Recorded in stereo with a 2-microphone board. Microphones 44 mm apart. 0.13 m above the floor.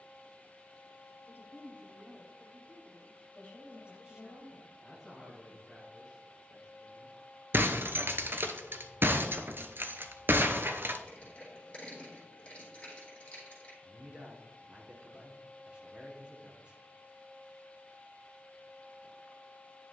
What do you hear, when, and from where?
1.3 s a woman speaking: 55° right (ahead or behind), 3 m; by 4.3 s 20° right (ahead or behind), 2 m
3.4 s a woman speaking: 30° left (ahead or behind), 3.5 m
4.8 s a man speaking: 10° right (ahead or behind), 2.5 m
7.5 s breaking glass: 60° right (ahead or behind), 0.8 m
11.1 s crushing: 25° left (ahead or behind), 4.5 m
13.8 s a man speaking: 25° right (ahead or behind), 2.5 m